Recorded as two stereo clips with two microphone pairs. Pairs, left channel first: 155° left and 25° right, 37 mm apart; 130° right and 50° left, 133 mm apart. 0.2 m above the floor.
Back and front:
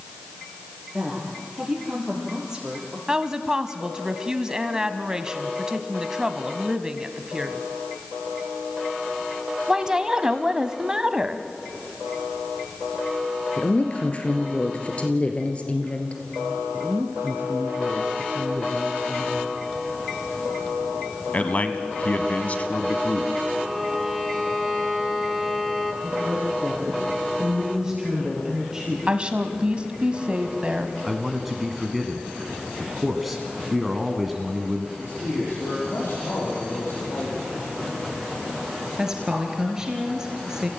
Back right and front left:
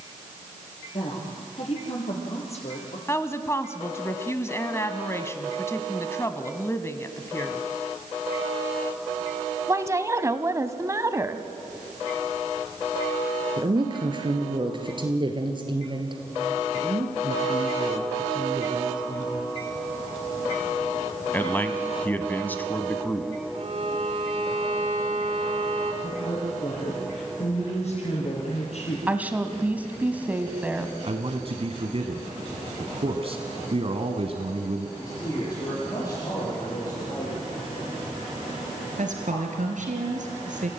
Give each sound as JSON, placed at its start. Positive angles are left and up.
{"t": 0.9, "sound": "a woman speaking", "azimuth_deg": -95, "distance_m": 5.5}
{"t": 3.1, "sound": "a woman speaking", "azimuth_deg": -75, "distance_m": 1.2}
{"t": 9.7, "sound": "a woman speaking", "azimuth_deg": 15, "distance_m": 1.0}
{"t": 13.6, "sound": "a woman speaking", "azimuth_deg": 100, "distance_m": 3.0}
{"t": 16.7, "sound": "a woman speaking", "azimuth_deg": 5, "distance_m": 2.0}
{"t": 21.3, "sound": "a man speaking", "azimuth_deg": 165, "distance_m": 1.5}
{"t": 23.5, "sound": "a violin", "azimuth_deg": 65, "distance_m": 2.0}
{"t": 26.0, "sound": "a woman speaking", "azimuth_deg": -95, "distance_m": 6.0}
{"t": 29.1, "sound": "a woman speaking", "azimuth_deg": -20, "distance_m": 1.5}
{"t": 31.0, "sound": "a man speaking", "azimuth_deg": 60, "distance_m": 1.5}
{"t": 35.0, "sound": "a man speaking", "azimuth_deg": 165, "distance_m": 8.0}
{"t": 39.0, "sound": "a woman speaking", "azimuth_deg": 50, "distance_m": 3.5}